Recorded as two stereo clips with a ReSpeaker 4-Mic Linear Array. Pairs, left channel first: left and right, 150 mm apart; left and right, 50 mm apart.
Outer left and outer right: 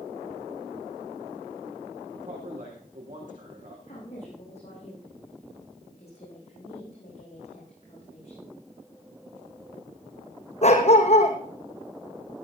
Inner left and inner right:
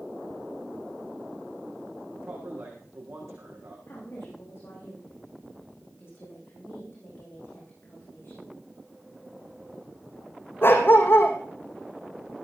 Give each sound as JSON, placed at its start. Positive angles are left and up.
{"t": 2.1, "sound": "a man speaking", "side_deg": -65, "distance_m": 7.5}
{"t": 3.9, "sound": "a woman speaking", "side_deg": 45, "distance_m": 8.0}
{"t": 10.6, "sound": "a dog barking", "side_deg": 50, "distance_m": 2.5}